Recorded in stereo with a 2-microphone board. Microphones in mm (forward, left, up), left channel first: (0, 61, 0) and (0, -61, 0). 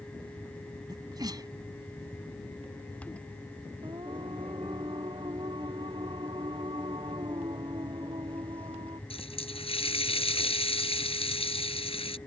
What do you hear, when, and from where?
0.9 s a sneeze: 35° right (ahead or behind)
3.8 s singing: 40° right (ahead or behind)
9.1 s a running tap: 50° left (ahead or behind)